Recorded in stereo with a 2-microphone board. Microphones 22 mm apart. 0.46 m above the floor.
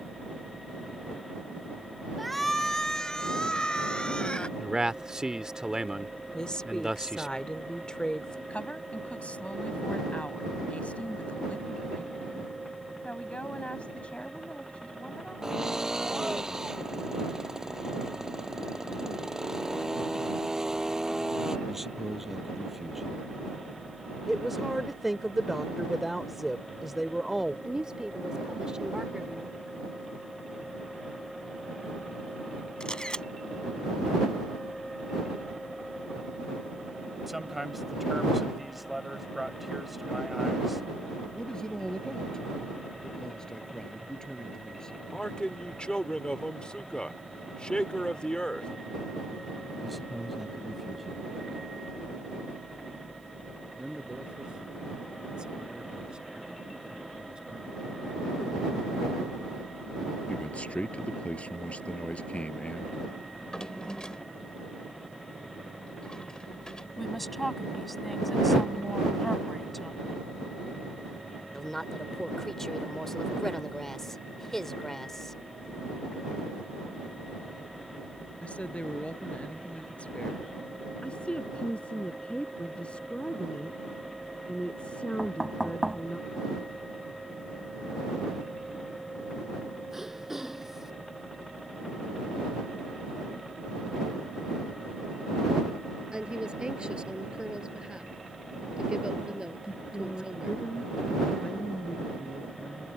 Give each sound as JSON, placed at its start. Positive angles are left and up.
{"t": 2.2, "sound": "a shout", "side_deg": 0}
{"t": 4.6, "sound": "a man speaking", "side_deg": -30}
{"t": 6.3, "sound": "a woman speaking", "side_deg": 35}
{"t": 8.5, "sound": "a woman speaking", "side_deg": 75}
{"t": 13.0, "sound": "a woman speaking", "side_deg": 65}
{"t": 15.4, "sound": "a drill", "side_deg": -20}
{"t": 21.7, "sound": "a man speaking", "side_deg": -5}
{"t": 24.3, "sound": "a woman speaking", "side_deg": -5}
{"t": 27.6, "sound": "a woman speaking", "side_deg": -35}
{"t": 32.8, "sound": "a camera shutter", "side_deg": 45}
{"t": 37.3, "sound": "a man speaking", "side_deg": -5}
{"t": 41.3, "sound": "a man speaking", "side_deg": 35}
{"t": 45.1, "sound": "a man speaking", "side_deg": 40}
{"t": 49.8, "sound": "a man speaking", "side_deg": 5}
{"t": 53.8, "sound": "a man speaking", "side_deg": -35}
{"t": 60.3, "sound": "a man speaking", "side_deg": 70}
{"t": 63.4, "sound": "a drawer", "side_deg": 30}
{"t": 67.0, "sound": "a woman speaking", "side_deg": 10}
{"t": 71.5, "sound": "a woman speaking", "side_deg": 20}
{"t": 78.4, "sound": "a woman speaking", "side_deg": 60}
{"t": 81.0, "sound": "a woman speaking", "side_deg": 55}
{"t": 85.2, "sound": "knocking", "side_deg": -15}
{"t": 89.9, "sound": "throat clearing", "side_deg": -10}
{"t": 96.1, "sound": "a woman speaking", "side_deg": -40}
{"t": 99.7, "sound": "a woman speaking", "side_deg": 55}